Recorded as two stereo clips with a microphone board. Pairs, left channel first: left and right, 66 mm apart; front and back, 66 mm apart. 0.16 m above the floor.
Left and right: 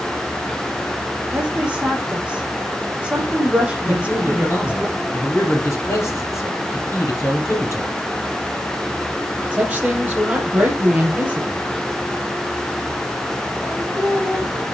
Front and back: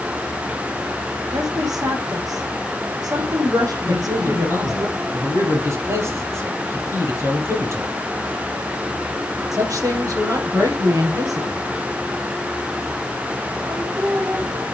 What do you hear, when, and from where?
1.3 s a woman speaking: 160° right, 6 m
3.9 s a man speaking: 135° left, 5 m
9.5 s a woman speaking: 160° right, 4.5 m
13.6 s singing: 145° left, 7.5 m